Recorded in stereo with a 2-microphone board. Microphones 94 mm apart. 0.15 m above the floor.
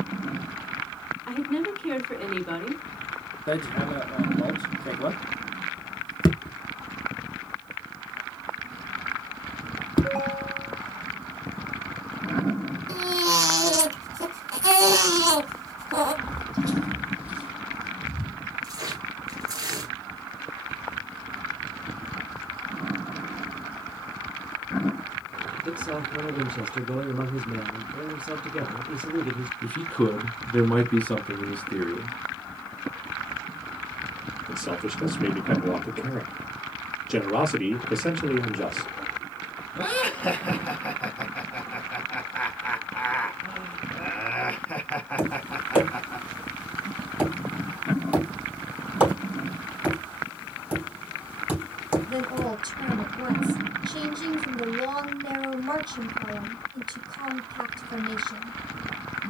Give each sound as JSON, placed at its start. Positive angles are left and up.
{"t": 1.3, "sound": "a woman speaking", "side_deg": 10, "distance_m": 1.7}
{"t": 3.5, "sound": "hammering", "side_deg": 50, "distance_m": 0.7}
{"t": 10.0, "sound": "a ringtone", "side_deg": -10, "distance_m": 0.6}
{"t": 12.9, "sound": "a baby crying", "side_deg": -40, "distance_m": 1.1}
{"t": 16.2, "sound": "footsteps", "side_deg": -55, "distance_m": 1.5}
{"t": 18.6, "sound": "tearing paper", "side_deg": -40, "distance_m": 1.7}
{"t": 25.6, "sound": "a man speaking", "side_deg": -15, "distance_m": 1.2}
{"t": 29.6, "sound": "a man speaking", "side_deg": 15, "distance_m": 1.4}
{"t": 34.5, "sound": "a man speaking", "side_deg": -5, "distance_m": 3.0}
{"t": 39.8, "sound": "laughter", "side_deg": 15, "distance_m": 1.2}
{"t": 45.2, "sound": "tapping", "side_deg": -15, "distance_m": 3.5}
{"t": 52.1, "sound": "a woman speaking", "side_deg": -55, "distance_m": 2.5}